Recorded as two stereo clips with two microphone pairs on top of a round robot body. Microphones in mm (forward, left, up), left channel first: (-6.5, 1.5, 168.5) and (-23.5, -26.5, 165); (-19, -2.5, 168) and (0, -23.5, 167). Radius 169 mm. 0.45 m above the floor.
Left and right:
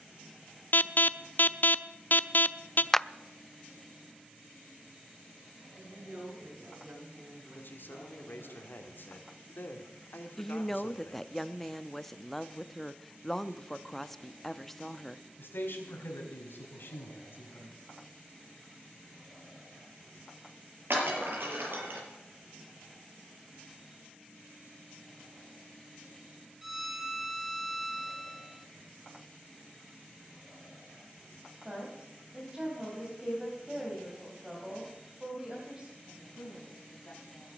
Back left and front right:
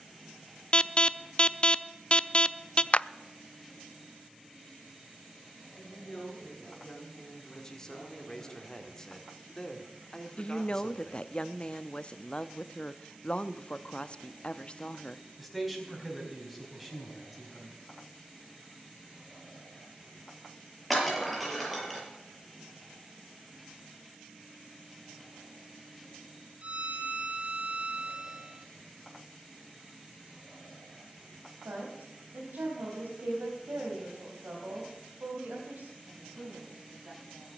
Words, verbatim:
When she suddenly raised her head and said, "There, I have Do you forgotten know that something." that young man was in love with her long before Crosby ever saw her? The station prohibited use of machine guns in hunting. But Mister Moses gave us very little trouble, for we understood him fully.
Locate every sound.
0.7 s an alarm: 85° left, 0.7 m
2.9 s a clap: 145° left, 0.5 m
5.8 s a woman speaking: 155° right, 7 m
7.5 s a man speaking: 65° left, 2.5 m
10.4 s a woman speaking: 150° left, 0.9 m
15.4 s a man speaking: 40° left, 4.5 m
20.9 s breaking glass: 135° right, 6 m
26.6 s a violin: 45° right, 1.6 m
31.6 s a woman speaking: 55° right, 4 m
36.1 s a woman speaking: 25° left, 7 m